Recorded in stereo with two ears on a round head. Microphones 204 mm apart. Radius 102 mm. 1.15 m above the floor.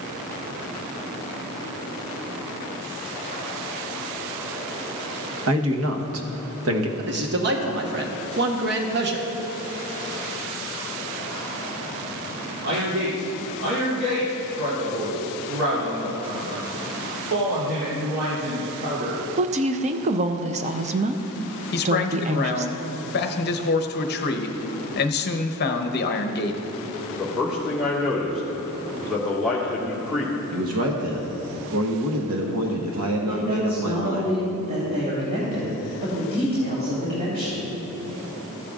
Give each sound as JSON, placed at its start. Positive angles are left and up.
{"t": 5.5, "sound": "a man speaking", "side_deg": -65, "distance_m": 1.2}
{"t": 7.0, "sound": "a man speaking", "side_deg": -50, "distance_m": 1.1}
{"t": 12.6, "sound": "a man speaking", "side_deg": -85, "distance_m": 3.0}
{"t": 19.4, "sound": "a woman speaking", "side_deg": -30, "distance_m": 0.6}
{"t": 21.7, "sound": "a man speaking", "side_deg": 45, "distance_m": 0.9}
{"t": 27.2, "sound": "a man speaking", "side_deg": -5, "distance_m": 1.7}
{"t": 30.5, "sound": "a man speaking", "side_deg": -70, "distance_m": 1.1}
{"t": 33.3, "sound": "a man speaking", "side_deg": -40, "distance_m": 3.0}